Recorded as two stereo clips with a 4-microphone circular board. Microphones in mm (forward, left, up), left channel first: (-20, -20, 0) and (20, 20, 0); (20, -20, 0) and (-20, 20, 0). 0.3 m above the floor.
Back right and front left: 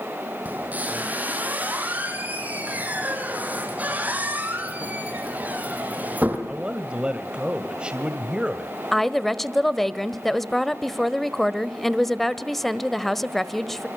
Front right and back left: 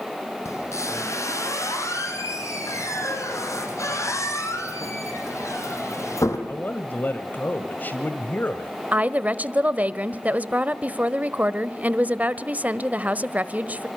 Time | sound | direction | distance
0.5 | a squeak | 15° right | 4 m
6.5 | a man speaking | 15° right | 1.8 m
8.9 | a woman speaking | 145° left | 1.2 m